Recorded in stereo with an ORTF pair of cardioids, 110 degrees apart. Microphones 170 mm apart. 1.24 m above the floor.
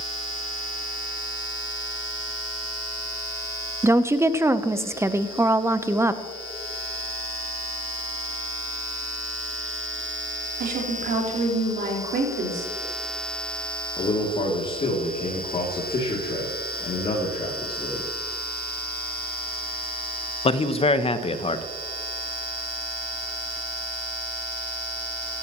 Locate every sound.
3.8 s a woman speaking: 15° right, 0.9 m
10.6 s a woman speaking: 65° right, 4.5 m
14.0 s a man speaking: 40° left, 3 m
20.4 s a man speaking: 35° left, 0.9 m